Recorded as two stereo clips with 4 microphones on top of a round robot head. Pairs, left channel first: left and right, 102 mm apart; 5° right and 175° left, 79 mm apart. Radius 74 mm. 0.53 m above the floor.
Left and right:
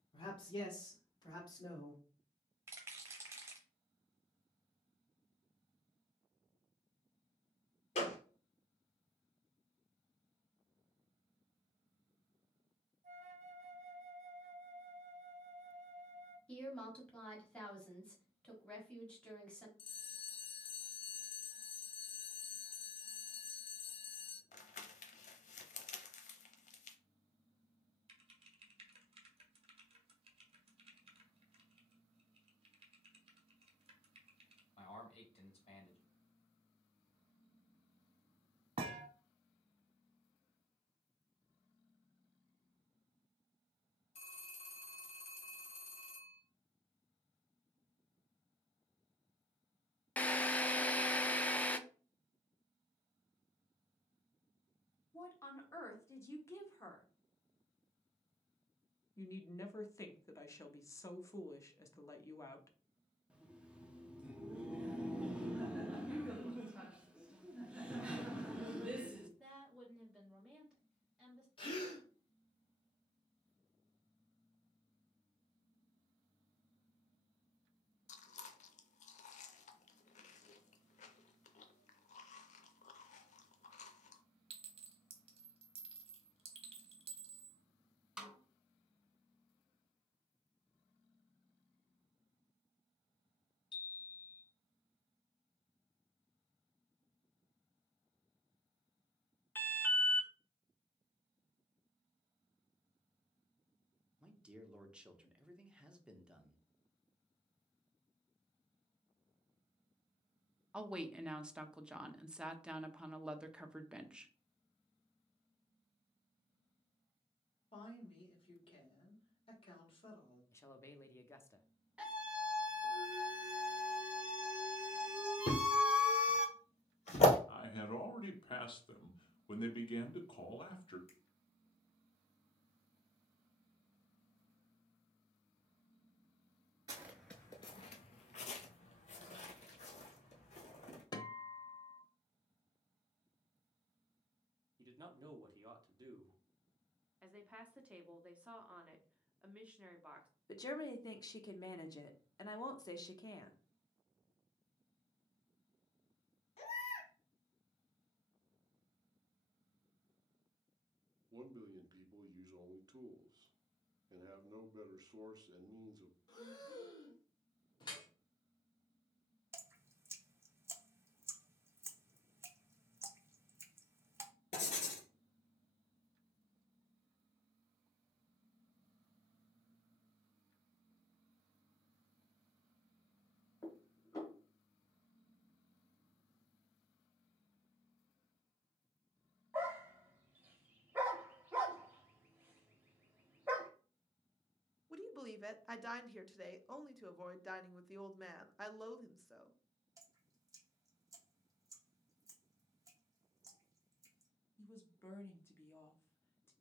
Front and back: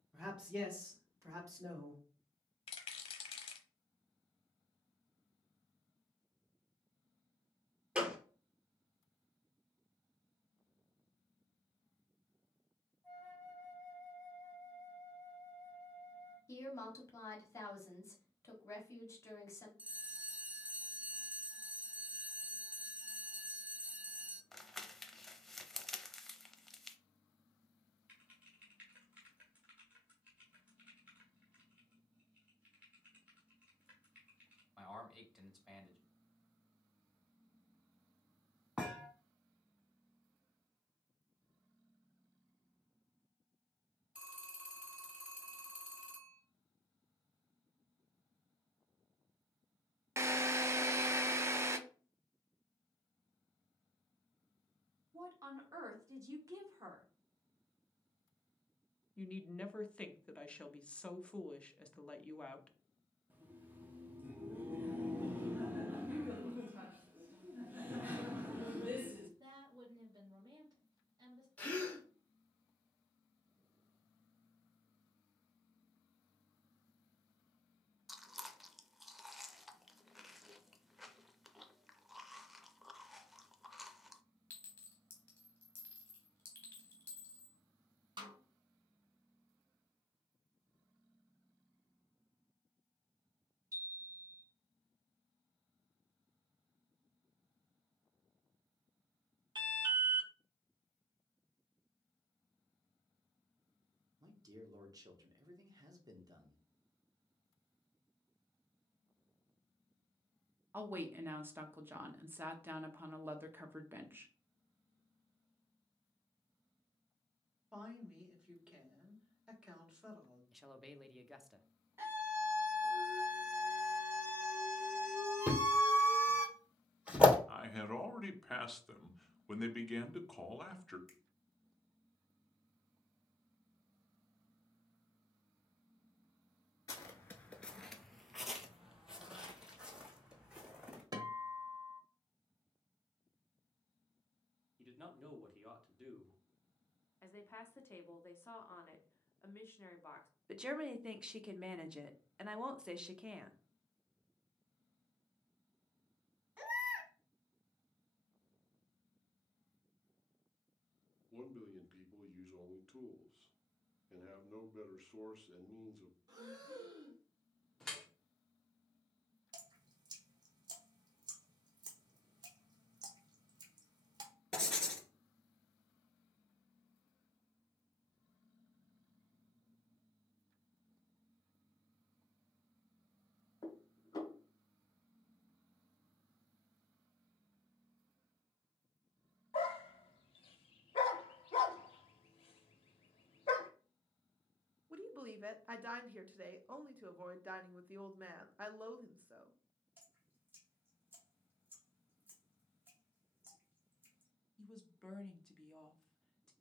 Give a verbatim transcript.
Perhaps yes, perhaps no. Here multiplied thousands took refuge during some... My arm ached in its bandage. What on earth did you give her? You need never think that I shall be so foolish as to let you out. This is... That wouldn't have been romantic. And was... My dear Lord Children, everything has been done. I'll wait, announced Uncle John, and sat down upon a leather-covered bench. Find me, if you can, a Count Ferrol. I shall obey Lady Augusta. I had already passed them when they began to call after. He did not know what he ought to do. As they passed the table, they saw on it a missionary box. But Germany thinks she can manage it, and I won't say she can't. One billion people use only tools and have no better source and means of... Believe it, I dined here today only to avoid dining with the old man. I loathe him so. He was burning to be off, to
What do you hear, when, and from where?
0.1 s a man speaking: 90° left, 1.2 m; by 2.0 s 140° left, 1.9 m
2.7 s a rattle: 20° right, 0.8 m
8.0 s a gunshot: 100° left, 2 m
13.0 s a flute: 85° right, 0.7 m
16.5 s a woman speaking: 15° left, 1.5 m
19.8 s a bell: 105° left, 0.6 m
24.5 s crumpling: 85° left, 0.6 m
28.1 s typing on a keyboard: 110° right, 1.4 m
34.8 s a man speaking: 90° left, 2.5 m
38.8 s a thud: 100° right, 0.6 m
44.1 s a phone ringing: 100° left, 2 m
50.2 s a drill: 155° left, 0.5 m
55.1 s a woman speaking: 145° left, 1.5 m
59.2 s a woman speaking: 65° left, 0.8 m
63.3 s laughter: 160° right, 1.0 m
69.4 s a woman speaking: 170° right, 1.7 m
71.6 s a gasp: 65° left, 1.7 m
78.1 s chewing: 90° left, 0.5 m
84.5 s a clink: 75° right, 1.1 m
88.2 s a snare drum: 175° right, 2.5 m
93.7 s a chime: 130° left, 1.9 m
99.5 s an alarm: 160° left, 1.2 m
104.2 s a man speaking: 170° right, 1.0 m
110.7 s a woman speaking: 165° right, 0.7 m
117.7 s a woman speaking: 100° left, 2 m
120.5 s a man speaking: 95° left, 0.7 m
122.0 s a scream: 160° right, 1.3 m
125.5 s a thud: 100° left, 2.5 m
127.5 s a man speaking: 85° left, 1.0 m
131.1 s a finger snap: 90° left, 2.5 m
136.9 s footsteps: 45° right, 0.6 m; by 141.0 s 100° left, 2.5 m
141.1 s a guitar: 140° left, 0.7 m
144.8 s a man speaking: 105° right, 0.8 m
147.2 s a woman speaking: 25° right, 0.8 m
150.5 s a woman speaking: 105° left, 0.8 m
156.6 s a baby crying: 105° left, 1.8 m
161.3 s a man speaking: 95° right, 0.8 m
166.3 s breathing: 140° left, 1.3 m
167.8 s dripping: 80° left, 1.3 m
169.5 s dripping: 155° right, 0.7 m
174.5 s writing: 80° left, 1.9 m
183.6 s dishes clattering: 30° left, 1.4 m
189.5 s a dog barking: 15° right, 0.5 m
194.9 s a woman speaking: straight behind, 0.6 m
200.0 s dripping: 130° right, 1.1 m
204.6 s a woman speaking: 70° left, 0.7 m